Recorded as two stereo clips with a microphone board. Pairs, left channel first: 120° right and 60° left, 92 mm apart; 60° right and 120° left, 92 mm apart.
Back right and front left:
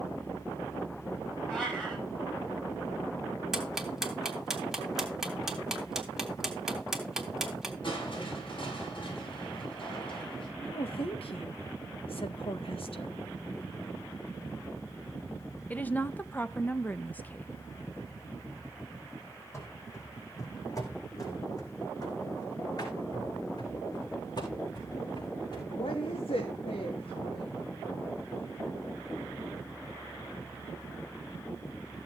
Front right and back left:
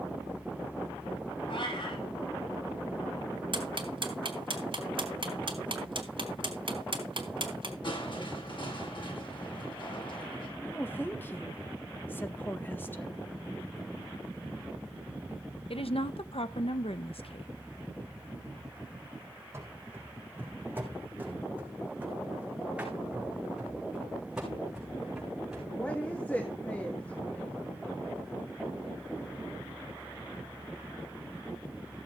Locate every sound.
1.5 s a cat meowing: 40° right, 4 m
3.5 s ticking: 145° left, 3 m
7.8 s crushing: 90° right, 8 m
10.6 s a woman speaking: 130° right, 1.8 m
15.7 s a woman speaking: 50° right, 0.9 m
19.5 s running footsteps: straight behind, 3.5 m; by 25.7 s 155° right, 6 m
25.8 s a woman speaking: 135° right, 1.5 m